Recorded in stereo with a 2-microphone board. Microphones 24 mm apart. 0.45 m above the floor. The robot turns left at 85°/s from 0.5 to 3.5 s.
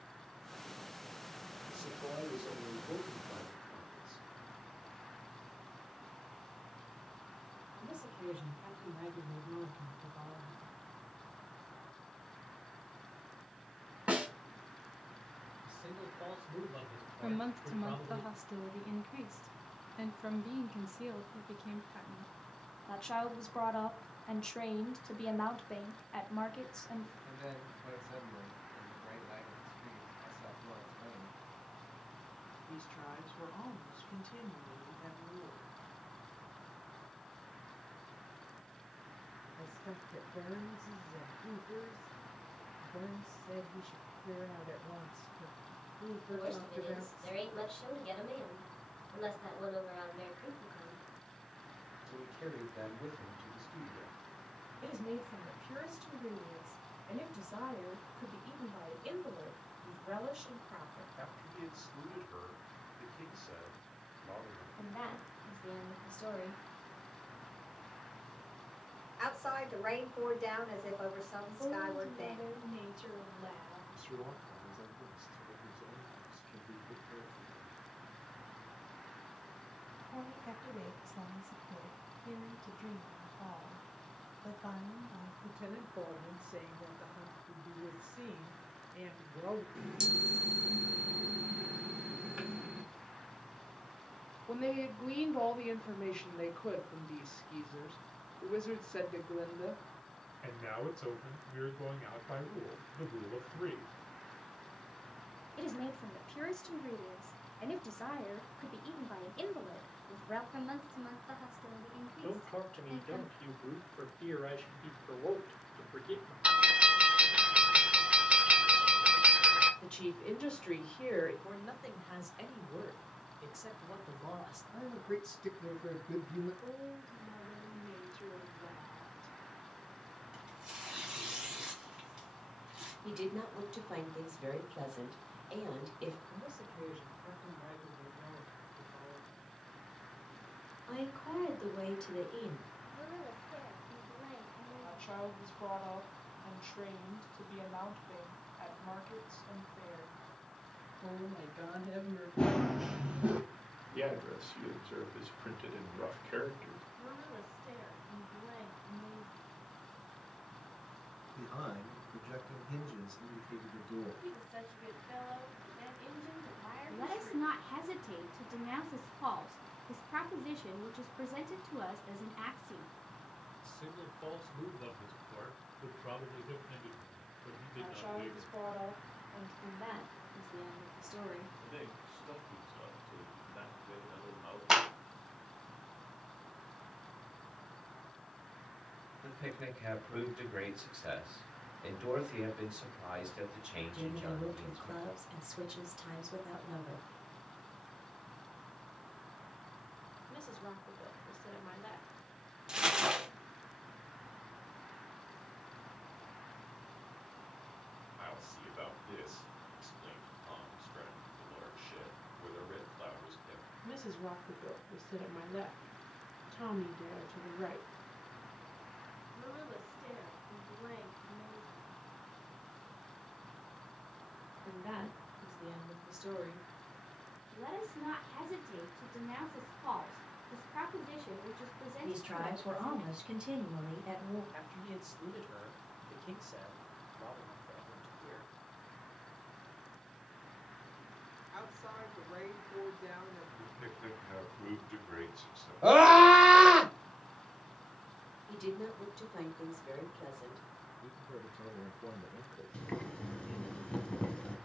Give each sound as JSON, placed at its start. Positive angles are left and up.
{"t": 1.7, "sound": "a man speaking", "azimuth_deg": -25, "distance_m": 2.0}
{"t": 7.7, "sound": "a woman speaking", "side_deg": -45, "distance_m": 1.5}
{"t": 14.1, "sound": "a snare drum", "side_deg": -65, "distance_m": 1.2}
{"t": 15.6, "sound": "a man speaking", "side_deg": -35, "distance_m": 1.8}
{"t": 17.2, "sound": "a woman speaking", "side_deg": -20, "distance_m": 0.8}
{"t": 22.9, "sound": "a woman speaking", "side_deg": 20, "distance_m": 0.8}
{"t": 27.2, "sound": "a man speaking", "side_deg": -30, "distance_m": 2.5}
{"t": 32.7, "sound": "a woman speaking", "side_deg": 50, "distance_m": 1.1}
{"t": 39.6, "sound": "a woman speaking", "side_deg": 15, "distance_m": 1.9}
{"t": 46.3, "sound": "a woman speaking", "side_deg": 20, "distance_m": 2.5}
{"t": 52.1, "sound": "a man speaking", "side_deg": -20, "distance_m": 2.5}
{"t": 54.8, "sound": "a woman speaking", "side_deg": -20, "distance_m": 1.7}
{"t": 61.2, "sound": "a man speaking", "side_deg": 5, "distance_m": 2.5}
{"t": 64.8, "sound": "a woman speaking", "side_deg": 40, "distance_m": 1.0}
{"t": 69.2, "sound": "a woman speaking", "side_deg": 0, "distance_m": 2.0}
{"t": 71.6, "sound": "a woman speaking", "side_deg": -20, "distance_m": 2.5}
{"t": 73.9, "sound": "a man speaking", "side_deg": -30, "distance_m": 2.5}
{"t": 80.1, "sound": "a woman speaking", "side_deg": 15, "distance_m": 2.0}
{"t": 85.4, "sound": "a woman speaking", "side_deg": -45, "distance_m": 1.1}
{"t": 89.8, "sound": "a chime", "side_deg": -35, "distance_m": 1.4}
{"t": 94.5, "sound": "a woman speaking", "side_deg": 25, "distance_m": 0.8}
{"t": 100.4, "sound": "a man speaking", "side_deg": 25, "distance_m": 1.3}
{"t": 105.6, "sound": "a woman speaking", "side_deg": 20, "distance_m": 0.8}
{"t": 110.5, "sound": "a woman speaking", "side_deg": -35, "distance_m": 1.1}
{"t": 112.2, "sound": "a man speaking", "side_deg": 25, "distance_m": 1.0}
{"t": 116.4, "sound": "a bell", "side_deg": -60, "distance_m": 0.6}
{"t": 119.8, "sound": "a woman speaking", "side_deg": 35, "distance_m": 1.1}
{"t": 121.4, "sound": "a man speaking", "side_deg": -10, "distance_m": 0.9}
{"t": 124.7, "sound": "a man speaking", "side_deg": 10, "distance_m": 2.5}
{"t": 126.6, "sound": "a woman speaking", "side_deg": 20, "distance_m": 1.2}
{"t": 130.3, "sound": "tearing paper", "side_deg": -30, "distance_m": 2.5}
{"t": 133.0, "sound": "a woman speaking", "side_deg": -30, "distance_m": 1.8}
{"t": 136.3, "sound": "a woman speaking", "side_deg": -40, "distance_m": 1.8}
{"t": 140.9, "sound": "a woman speaking", "side_deg": 20, "distance_m": 1.2}
{"t": 142.9, "sound": "a woman speaking", "side_deg": 15, "distance_m": 1.0}
{"t": 144.8, "sound": "a woman speaking", "side_deg": 40, "distance_m": 1.1}
{"t": 151.0, "sound": "a woman speaking", "side_deg": -25, "distance_m": 3.0}
{"t": 152.4, "sound": "running footsteps", "side_deg": 40, "distance_m": 0.7}
{"t": 153.9, "sound": "a man speaking", "side_deg": -25, "distance_m": 1.5}
{"t": 157.0, "sound": "a woman speaking", "side_deg": -20, "distance_m": 1.3}
{"t": 161.3, "sound": "a man speaking", "side_deg": 20, "distance_m": 2.0}
{"t": 164.2, "sound": "a woman speaking", "side_deg": -10, "distance_m": 2.5}
{"t": 166.9, "sound": "a woman speaking", "side_deg": -15, "distance_m": 0.7}
{"t": 173.6, "sound": "a man speaking", "side_deg": 25, "distance_m": 1.7}
{"t": 177.8, "sound": "a woman speaking", "side_deg": -20, "distance_m": 2.0}
{"t": 179.6, "sound": "a woman speaking", "side_deg": -20, "distance_m": 0.9}
{"t": 181.6, "sound": "a man speaking", "side_deg": -20, "distance_m": 2.5}
{"t": 184.7, "sound": "a clap", "side_deg": -25, "distance_m": 1.2}
{"t": 189.2, "sound": "a man speaking", "side_deg": -40, "distance_m": 1.8}
{"t": 193.9, "sound": "a woman speaking", "side_deg": -25, "distance_m": 2.5}
{"t": 200.3, "sound": "a woman speaking", "side_deg": 35, "distance_m": 1.1}
{"t": 202.7, "sound": "crumpling", "side_deg": -35, "distance_m": 0.6}
{"t": 208.2, "sound": "a man speaking", "side_deg": -25, "distance_m": 2.5}
{"t": 213.8, "sound": "a woman speaking", "side_deg": 15, "distance_m": 2.0}
{"t": 219.3, "sound": "a woman speaking", "side_deg": -5, "distance_m": 1.3}
{"t": 224.7, "sound": "a woman speaking", "side_deg": -30, "distance_m": 1.4}
{"t": 227.5, "sound": "a woman speaking", "side_deg": -20, "distance_m": 1.1}
{"t": 232.0, "sound": "a woman speaking", "side_deg": -40, "distance_m": 1.2}
{"t": 234.5, "sound": "a man speaking", "side_deg": -10, "distance_m": 1.3}
{"t": 241.5, "sound": "a woman speaking", "side_deg": -25, "distance_m": 1.0}
{"t": 243.6, "sound": "a man speaking", "side_deg": 15, "distance_m": 2.5}
{"t": 245.8, "sound": "a scream", "side_deg": -45, "distance_m": 1.6}
{"t": 248.5, "sound": "a woman speaking", "side_deg": 0, "distance_m": 2.5}
{"t": 251.0, "sound": "a man speaking", "side_deg": 15, "distance_m": 2.0}
{"t": 252.7, "sound": "boiling", "side_deg": 50, "distance_m": 1.0}